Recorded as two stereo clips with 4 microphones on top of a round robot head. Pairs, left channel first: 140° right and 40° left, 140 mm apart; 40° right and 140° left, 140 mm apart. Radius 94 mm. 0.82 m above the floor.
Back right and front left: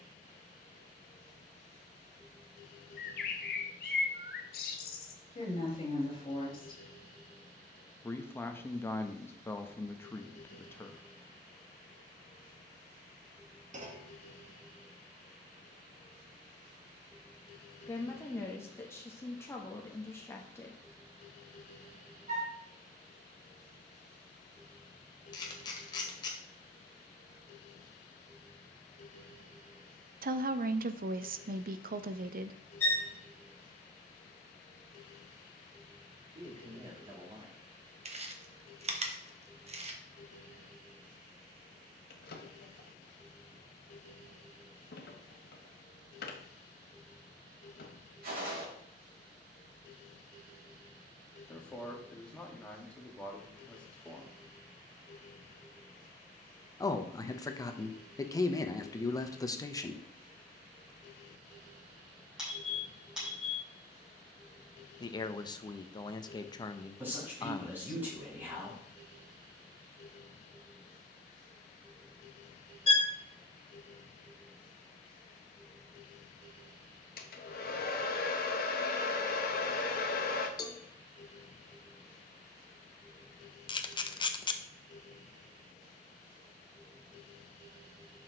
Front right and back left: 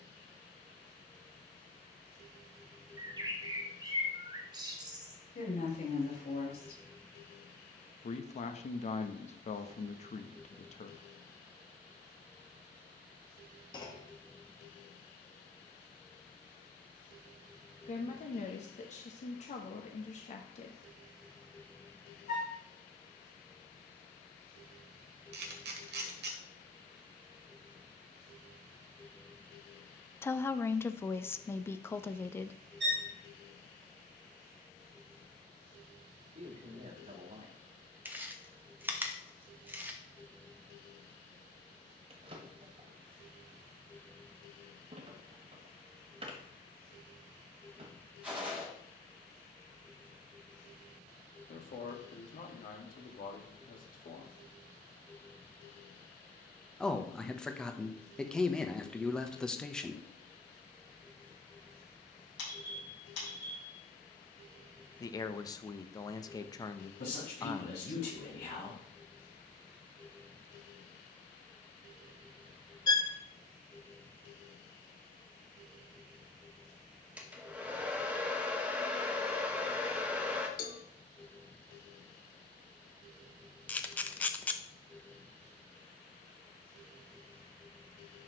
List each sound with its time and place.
3.0 s a bird: 160° right, 0.7 m
5.3 s a woman speaking: 85° right, 5.5 m
8.0 s a man speaking: 70° right, 1.0 m
13.7 s a clunk: 15° left, 1.5 m
17.9 s a woman speaking: 70° right, 1.1 m
22.3 s a flute: straight ahead, 3 m
25.3 s a camera shutter: 155° left, 1.4 m
30.2 s a woman speaking: 35° left, 0.6 m
32.8 s a violin: 145° left, 2.5 m
36.3 s a man speaking: 95° left, 3 m
38.0 s chewing: 65° left, 1.3 m
42.1 s a drawer: 165° right, 1.3 m
48.2 s a gunshot: 60° left, 4 m
51.5 s a man speaking: 60° right, 2 m
56.8 s a man speaking: 120° right, 1.0 m
62.4 s a squeak: 45° right, 6 m
65.0 s a man speaking: 90° right, 0.7 m
67.0 s a man speaking: 35° right, 5.5 m
72.9 s a violin: 100° right, 1.0 m
77.2 s a hair dryer: 140° right, 1.3 m
80.6 s a cowbell: 75° right, 0.9 m
83.7 s a camera shutter: 115° right, 0.9 m